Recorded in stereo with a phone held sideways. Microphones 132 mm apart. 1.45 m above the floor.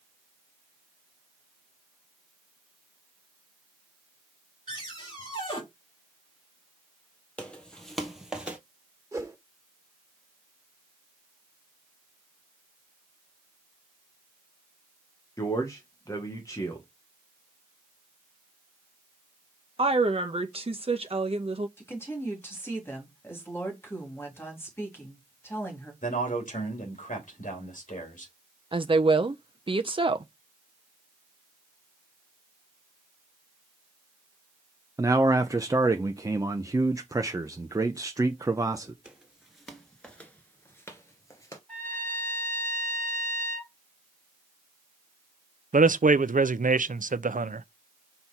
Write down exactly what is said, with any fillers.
George W. Cheeld. I remember two such elegant little... She continued to see them as Lord Coombe went on speaking, telling her... Then Otto turned and crept down the stairs. As they will, be it so. An hour after starting, we came on huge pressures and great street crevasses. Let us wait with resignation, said the hunter.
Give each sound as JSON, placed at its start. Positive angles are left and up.
{"t": 4.7, "sound": "a cupboard door", "side_deg": 40, "distance_m": 4.5}
{"t": 7.4, "sound": "footsteps", "side_deg": 10, "distance_m": 2.0}
{"t": 9.1, "sound": "a whoosh", "side_deg": -20, "distance_m": 1.4}
{"t": 15.4, "sound": "a man speaking", "side_deg": 25, "distance_m": 1.7}
{"t": 19.8, "sound": "a woman speaking", "side_deg": -45, "distance_m": 1.0}
{"t": 21.8, "sound": "a woman speaking", "side_deg": 15, "distance_m": 3.5}
{"t": 26.0, "sound": "a man speaking", "side_deg": 75, "distance_m": 3.5}
{"t": 28.7, "sound": "a woman speaking", "side_deg": -40, "distance_m": 0.6}
{"t": 35.0, "sound": "a man speaking", "side_deg": -25, "distance_m": 0.6}
{"t": 39.0, "sound": "footsteps", "side_deg": -5, "distance_m": 1.7}
{"t": 41.7, "sound": "a trumpet", "side_deg": 15, "distance_m": 3.5}
{"t": 45.7, "sound": "a man speaking", "side_deg": -85, "distance_m": 0.5}